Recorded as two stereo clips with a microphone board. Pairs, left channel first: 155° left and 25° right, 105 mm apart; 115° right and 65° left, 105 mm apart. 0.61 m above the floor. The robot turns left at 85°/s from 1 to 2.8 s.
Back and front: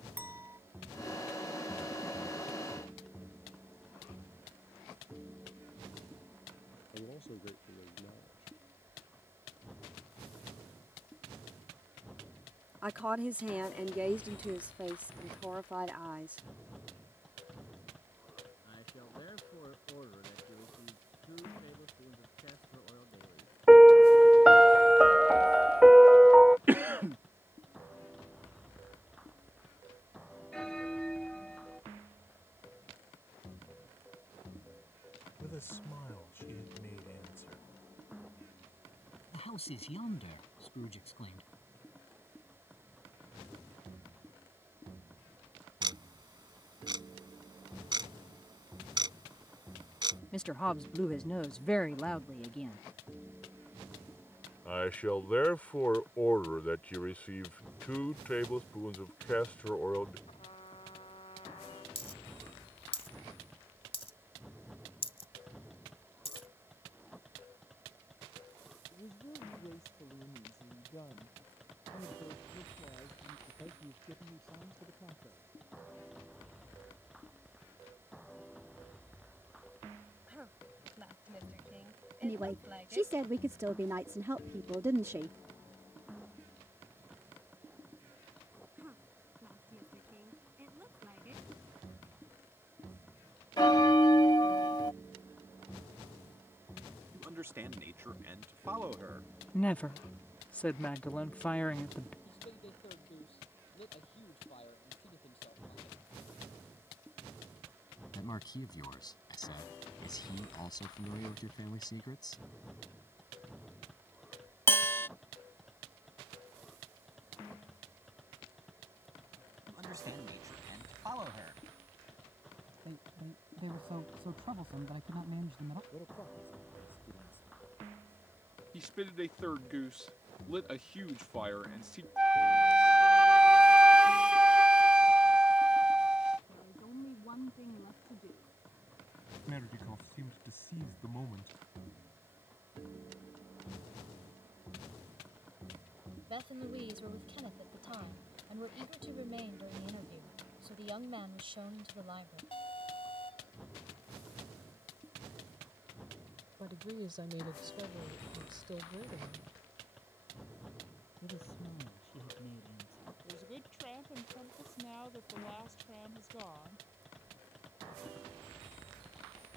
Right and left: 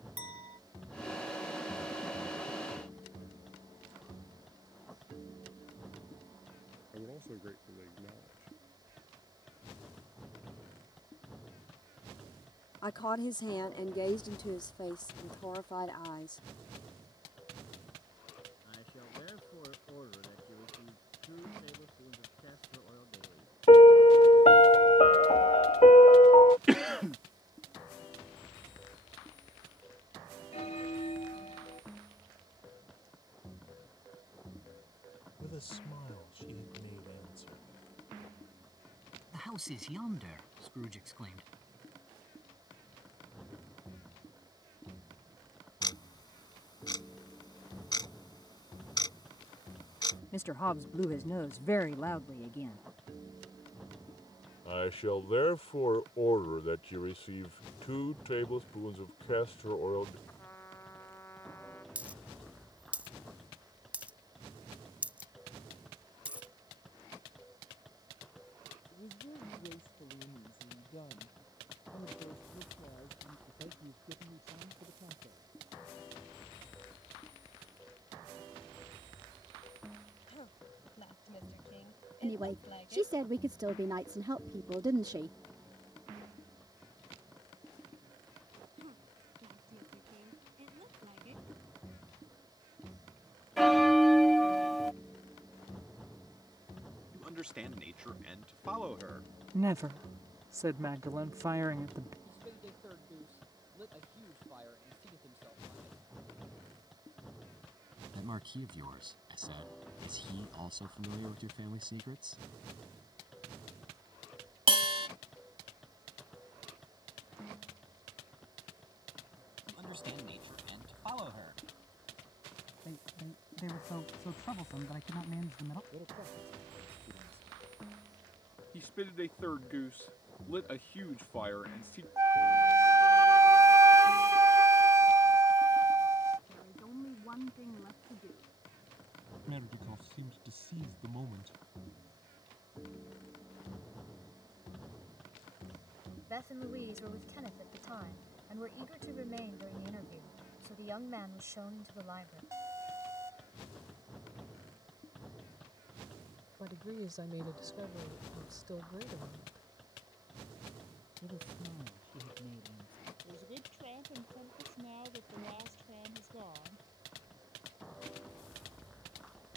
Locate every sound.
0.2 s a clink: 50° left
6.9 s a man speaking: 135° left
12.8 s a woman speaking: 90° right
18.6 s a man speaking: 155° right
23.7 s a piano: 105° right
26.7 s a cough: 10° right
30.5 s a bell: 120° right
35.4 s a man speaking: 135° right
39.3 s a man speaking: 155° left
45.8 s ticking: 65° right
50.3 s a woman speaking: 130° right
54.6 s a man speaking: 125° right
60.3 s a trumpet: straight behind
62.0 s a dropped coin: 140° left
68.9 s a woman speaking: 145° right
73.5 s a man speaking: 75° left
80.3 s a woman speaking: 100° right
82.2 s a woman speaking: 30° left
88.8 s a woman speaking: 50° left
93.6 s a bell: 160° left
97.1 s a man speaking: straight ahead
99.5 s a woman speaking: 95° left
102.2 s a man speaking: 140° left
108.2 s a man speaking: 110° left
114.7 s a bell: 95° left
119.7 s a man speaking: 35° left
122.8 s a man speaking: 50° right
125.9 s a man speaking: 90° left
128.7 s a man speaking: 90° right
132.2 s a flute: 50° left
136.5 s a woman speaking: straight behind
139.5 s a man speaking: 90° left
146.3 s a woman speaking: 5° left
152.5 s an alarm: 130° left
156.6 s a woman speaking: 20° left
161.2 s a man speaking: 140° left
163.2 s a woman speaking: 70° left